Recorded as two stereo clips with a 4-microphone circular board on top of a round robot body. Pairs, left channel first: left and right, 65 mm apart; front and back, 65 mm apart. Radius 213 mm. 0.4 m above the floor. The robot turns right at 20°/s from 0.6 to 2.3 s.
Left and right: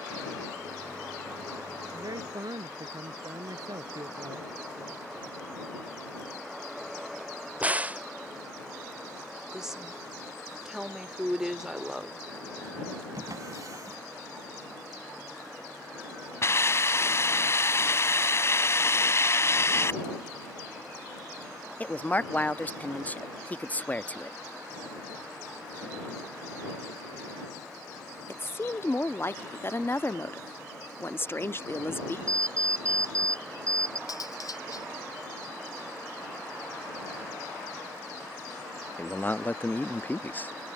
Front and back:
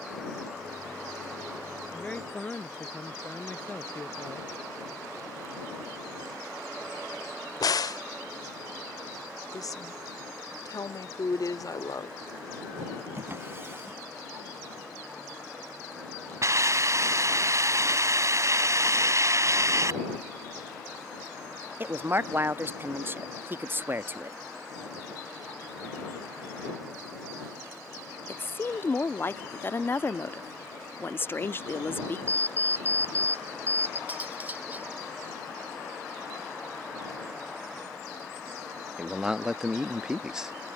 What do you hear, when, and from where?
1.9 s a man speaking: 75° right; by 4.5 s 65° right
7.6 s a crack: 20° right
9.5 s a woman speaking: 10° right
13.2 s a drawer: 125° right
16.4 s a hiss: 140° left
21.8 s a woman speaking: 145° left
28.3 s a woman speaking: 45° left
32.3 s an alarm clock: 125° right
34.1 s cutlery clinking: 115° left
39.0 s a man speaking: 110° left